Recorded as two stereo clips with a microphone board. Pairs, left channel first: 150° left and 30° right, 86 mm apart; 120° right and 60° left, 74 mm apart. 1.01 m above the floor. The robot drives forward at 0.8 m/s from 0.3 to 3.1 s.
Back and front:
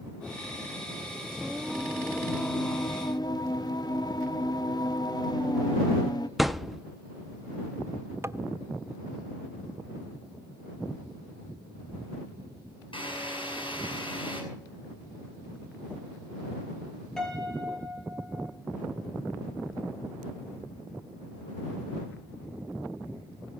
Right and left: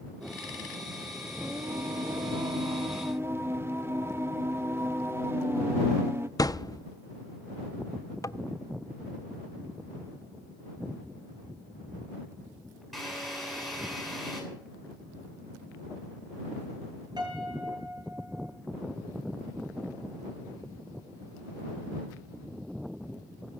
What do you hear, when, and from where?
1.4 s singing: 40° left, 1.2 m; by 6.3 s 115° left, 0.9 m
6.4 s a thud: 115° right, 0.5 m
8.2 s tapping: 85° right, 0.5 m
12.9 s a drill: 150° left, 7 m
17.2 s a piano: 70° left, 3 m